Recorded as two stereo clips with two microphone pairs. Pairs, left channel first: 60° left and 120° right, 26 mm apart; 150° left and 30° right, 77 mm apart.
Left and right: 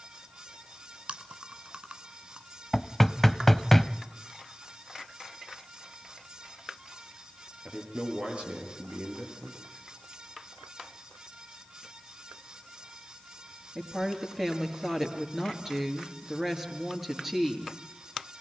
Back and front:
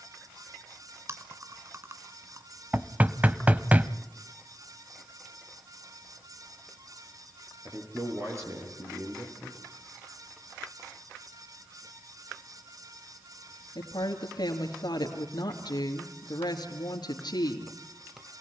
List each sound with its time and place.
1.1 s chewing: 80° right, 1.3 m
2.7 s knocking: 10° right, 0.7 m
7.7 s a man speaking: 80° right, 6 m
13.8 s a woman speaking: 160° left, 3 m